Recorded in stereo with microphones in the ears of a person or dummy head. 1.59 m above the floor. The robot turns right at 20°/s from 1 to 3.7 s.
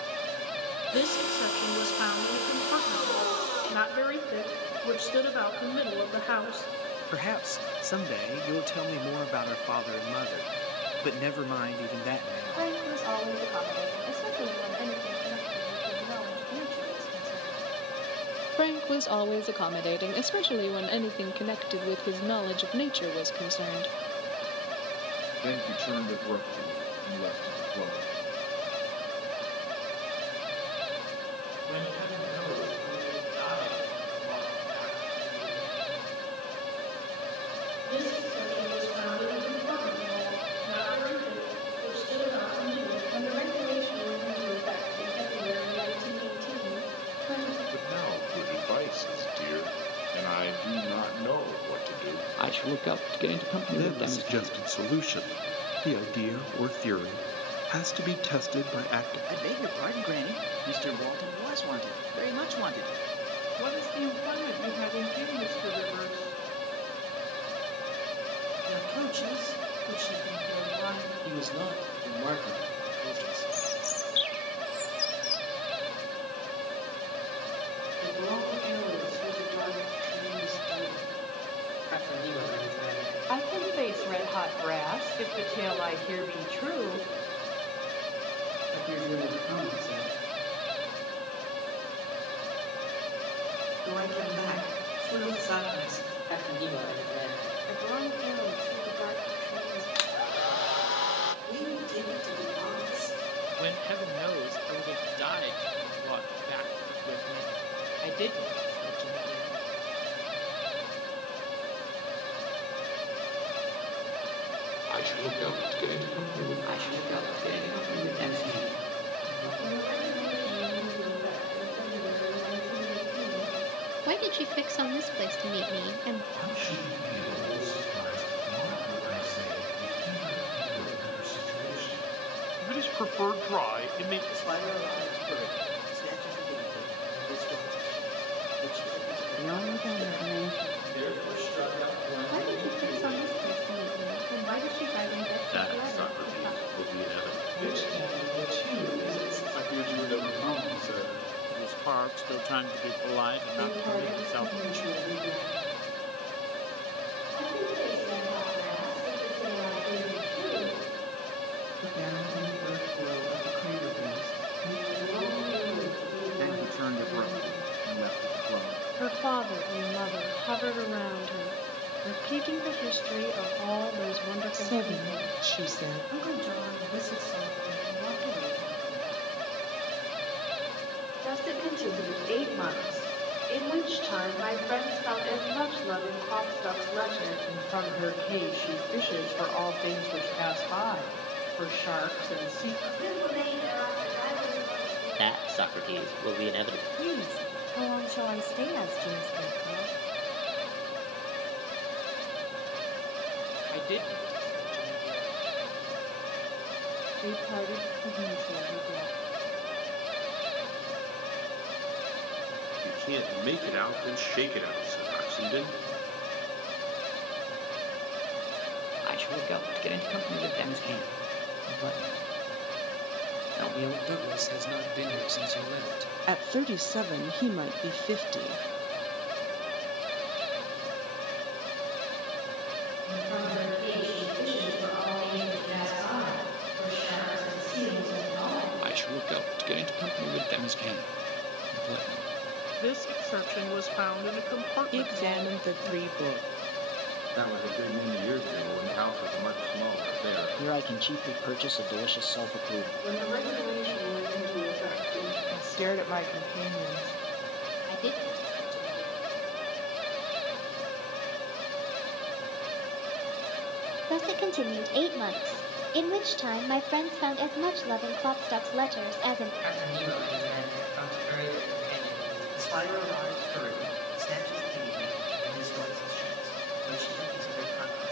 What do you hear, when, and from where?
0.9 s a woman speaking: 70° left, 1.6 m; by 6.7 s 125° left, 1.6 m
7.1 s a man speaking: 45° left (ahead or behind), 0.6 m
12.6 s a woman speaking: 20° right (ahead or behind), 3 m
18.6 s a woman speaking: 30° left (ahead or behind), 0.5 m
25.4 s a man speaking: 55° left (ahead or behind), 1.8 m
31.7 s a man speaking: 60° right (ahead or behind), 9 m
37.9 s a woman speaking: 35° right (ahead or behind), 8 m
43.1 s a woman speaking: 15° right (ahead or behind), 10 m
47.7 s a man speaking: 60° left (ahead or behind), 1.9 m
52.4 s a man speaking: 30° left (ahead or behind), 0.7 m
53.7 s a man speaking: 55° left (ahead or behind), 1.1 m
59.3 s a man speaking: 60° right (ahead or behind), 0.8 m
63.6 s a woman speaking: 50° left (ahead or behind), 2 m
68.7 s a man speaking: 85° right, 3.5 m
71.2 s a man speaking: 25° right (ahead or behind), 2.5 m
73.5 s a bird: 40° left (ahead or behind), 0.7 m
78.0 s a woman speaking: 65° right (ahead or behind), 4 m
81.9 s a man speaking: 70° left (ahead or behind), 4.5 m
83.3 s a woman speaking: 5° left (ahead or behind), 2.5 m
88.7 s a man speaking: 55° right (ahead or behind), 2.5 m
93.8 s a man speaking: 80° right, 5.5 m
96.3 s a man speaking: 20° left (ahead or behind), 5.5 m
97.7 s a woman speaking: 60° left (ahead or behind), 3 m
100.0 s a hair dryer: 70° left (ahead or behind), 0.6 m
101.5 s a woman speaking: 75° right (ahead or behind), 7 m
103.6 s a man speaking: 55° right (ahead or behind), 0.7 m
108.0 s a woman speaking: 45° left (ahead or behind), 2.0 m
114.9 s a man speaking: 25° left (ahead or behind), 5 m
116.6 s a man speaking: 65° right (ahead or behind), 4.5 m
119.6 s a woman speaking: 60° right (ahead or behind), 7 m
124.1 s a woman speaking: 40° right (ahead or behind), 1.0 m
126.3 s a man speaking: 60° right (ahead or behind), 9.5 m
132.6 s a man speaking: 10° left (ahead or behind), 1.2 m
134.3 s a man speaking: 30° left (ahead or behind), 4.5 m
139.4 s a woman speaking: 5° left (ahead or behind), 1.1 m
140.8 s a man speaking: 50° right (ahead or behind), 9.5 m
142.3 s a woman speaking: 55° right (ahead or behind), 1.7 m
145.5 s a man speaking: 70° left (ahead or behind), 2.5 m
147.5 s a woman speaking: 30° right (ahead or behind), 9 m
149.5 s a man speaking: 30° left (ahead or behind), 5 m
151.5 s a man speaking: 65° left (ahead or behind), 0.5 m
153.6 s a woman speaking: 40° right (ahead or behind), 4 m
157.3 s a woman speaking: 30° right (ahead or behind), 8 m
161.8 s a woman speaking: 55° right (ahead or behind), 2.5 m
164.9 s a woman speaking: 65° right (ahead or behind), 6.5 m
166.4 s a man speaking: 60° right (ahead or behind), 1.2 m
169.0 s a woman speaking: 10° left (ahead or behind), 1.3 m
174.5 s a woman speaking: 20° right (ahead or behind), 1.5 m
176.1 s a woman speaking: 40° right (ahead or behind), 2.5 m
181.2 s a woman speaking: centre (ahead or behind), 5 m
187.5 s a woman speaking: 20° left (ahead or behind), 3 m
192.8 s a woman speaking: 55° right (ahead or behind), 9.5 m
195.2 s a man speaking: 30° right (ahead or behind), 1.0 m
197.0 s a woman speaking: 40° left (ahead or behind), 1.6 m
203.7 s a woman speaking: 65° left (ahead or behind), 1.5 m
207.2 s a woman speaking: 20° left (ahead or behind), 1.2 m
212.8 s a man speaking: 60° right (ahead or behind), 1.5 m
219.0 s a man speaking: 35° left (ahead or behind), 2 m
224.1 s a man speaking: 55° right (ahead or behind), 1.5 m
226.3 s a woman speaking: 25° right (ahead or behind), 0.5 m
233.1 s a woman speaking: 65° right (ahead or behind), 9 m
238.8 s a man speaking: 40° right (ahead or behind), 0.7 m
242.8 s a woman speaking: 50° left (ahead or behind), 1.0 m
244.9 s a woman speaking: 45° right (ahead or behind), 0.6 m
247.4 s a man speaking: 75° right (ahead or behind), 1.6 m
250.6 s a man speaking: 20° left (ahead or behind), 1.0 m
253.0 s a woman speaking: 15° left (ahead or behind), 6.5 m
255.5 s a woman speaking: 15° left (ahead or behind), 1.3 m
257.9 s a woman speaking: 75° left (ahead or behind), 3.5 m
264.1 s a woman speaking: 20° right (ahead or behind), 0.9 m
269.6 s a man speaking: 65° right (ahead or behind), 8 m
272.6 s a man speaking: 15° right (ahead or behind), 6.5 m